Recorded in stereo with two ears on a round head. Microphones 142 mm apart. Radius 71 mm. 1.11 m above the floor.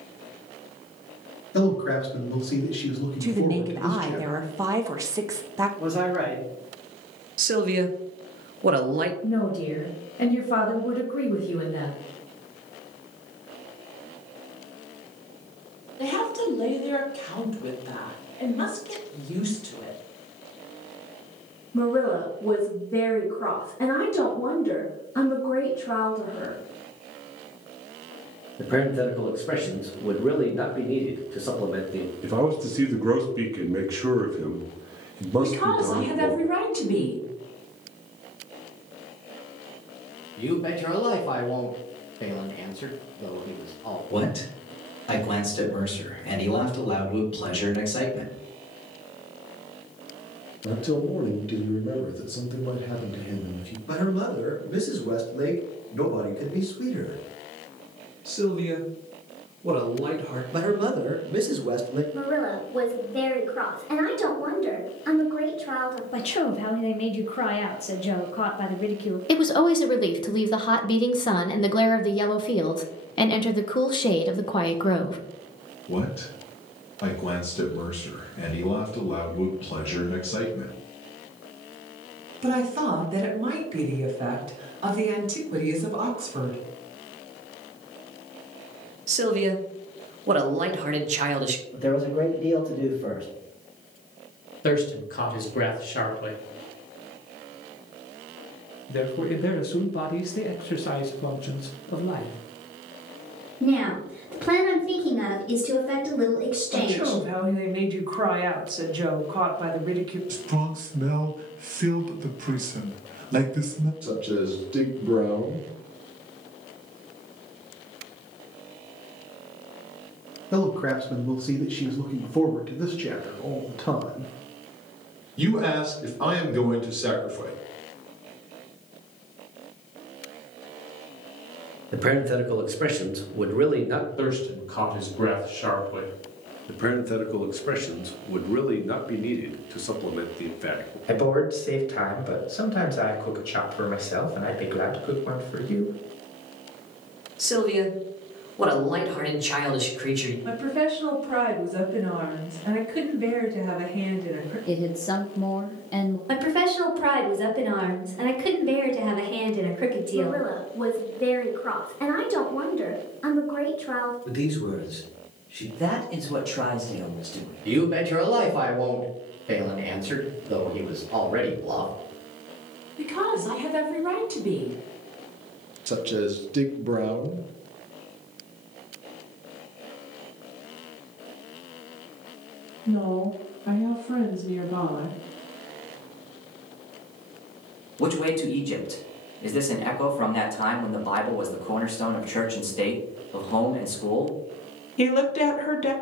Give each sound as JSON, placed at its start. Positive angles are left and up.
{"t": 1.5, "sound": "a man speaking", "side_deg": 75, "distance_m": 2.0}
{"t": 3.2, "sound": "a woman speaking", "side_deg": -20, "distance_m": 0.5}
{"t": 5.8, "sound": "a man speaking", "side_deg": -5, "distance_m": 2.5}
{"t": 7.4, "sound": "a man speaking", "side_deg": -55, "distance_m": 0.5}
{"t": 9.2, "sound": "a woman speaking", "side_deg": 55, "distance_m": 0.9}
{"t": 16.0, "sound": "a woman speaking", "side_deg": 45, "distance_m": 2.0}
{"t": 21.7, "sound": "a woman speaking", "side_deg": 15, "distance_m": 1.4}
{"t": 28.6, "sound": "a man speaking", "side_deg": 10, "distance_m": 0.9}
{"t": 32.2, "sound": "a man speaking", "side_deg": -20, "distance_m": 0.6}
{"t": 35.4, "sound": "a woman speaking", "side_deg": 15, "distance_m": 2.5}
{"t": 40.4, "sound": "a man speaking", "side_deg": 30, "distance_m": 0.7}
{"t": 44.1, "sound": "a man speaking", "side_deg": 40, "distance_m": 2.0}
{"t": 50.6, "sound": "a man speaking", "side_deg": 35, "distance_m": 0.9}
{"t": 53.9, "sound": "a man speaking", "side_deg": 75, "distance_m": 2.0}
{"t": 58.2, "sound": "a man speaking", "side_deg": -35, "distance_m": 2.0}
{"t": 60.5, "sound": "a man speaking", "side_deg": -35, "distance_m": 0.9}
{"t": 62.1, "sound": "a woman speaking", "side_deg": 5, "distance_m": 2.5}
{"t": 66.1, "sound": "a woman speaking", "side_deg": 40, "distance_m": 0.5}
{"t": 69.3, "sound": "a woman speaking", "side_deg": 30, "distance_m": 0.6}
{"t": 75.9, "sound": "a man speaking", "side_deg": 40, "distance_m": 0.7}
{"t": 82.4, "sound": "a woman speaking", "side_deg": -35, "distance_m": 1.9}
{"t": 89.1, "sound": "a man speaking", "side_deg": -45, "distance_m": 0.7}
{"t": 91.7, "sound": "a man speaking", "side_deg": 45, "distance_m": 2.0}
{"t": 94.6, "sound": "a man speaking", "side_deg": 60, "distance_m": 1.3}
{"t": 98.9, "sound": "a man speaking", "side_deg": 65, "distance_m": 0.6}
{"t": 103.6, "sound": "a woman speaking", "side_deg": -5, "distance_m": 2.0}
{"t": 106.7, "sound": "a woman speaking", "side_deg": -30, "distance_m": 1.2}
{"t": 110.3, "sound": "a man speaking", "side_deg": -55, "distance_m": 1.0}
{"t": 114.0, "sound": "a man speaking", "side_deg": -10, "distance_m": 2.0}
{"t": 120.5, "sound": "a man speaking", "side_deg": 5, "distance_m": 0.8}
{"t": 125.4, "sound": "a man speaking", "side_deg": -5, "distance_m": 1.9}
{"t": 131.9, "sound": "a man speaking", "side_deg": -55, "distance_m": 0.9}
{"t": 134.2, "sound": "a man speaking", "side_deg": 30, "distance_m": 2.0}
{"t": 136.7, "sound": "a man speaking", "side_deg": 60, "distance_m": 0.8}
{"t": 141.1, "sound": "a man speaking", "side_deg": 65, "distance_m": 1.7}
{"t": 147.4, "sound": "a man speaking", "side_deg": 0, "distance_m": 1.7}
{"t": 150.4, "sound": "a woman speaking", "side_deg": -30, "distance_m": 2.5}
{"t": 154.7, "sound": "a woman speaking", "side_deg": 25, "distance_m": 0.5}
{"t": 156.3, "sound": "a woman speaking", "side_deg": -30, "distance_m": 1.5}
{"t": 160.1, "sound": "a woman speaking", "side_deg": 15, "distance_m": 1.5}
{"t": 164.2, "sound": "a man speaking", "side_deg": 75, "distance_m": 2.5}
{"t": 165.8, "sound": "a man speaking", "side_deg": 0, "distance_m": 1.7}
{"t": 167.7, "sound": "a man speaking", "side_deg": -45, "distance_m": 1.4}
{"t": 173.0, "sound": "a woman speaking", "side_deg": -15, "distance_m": 1.9}
{"t": 175.9, "sound": "a man speaking", "side_deg": -45, "distance_m": 0.6}
{"t": 182.8, "sound": "a woman speaking", "side_deg": 30, "distance_m": 2.5}
{"t": 188.0, "sound": "a man speaking", "side_deg": 40, "distance_m": 1.5}
{"t": 195.0, "sound": "a woman speaking", "side_deg": 45, "distance_m": 0.9}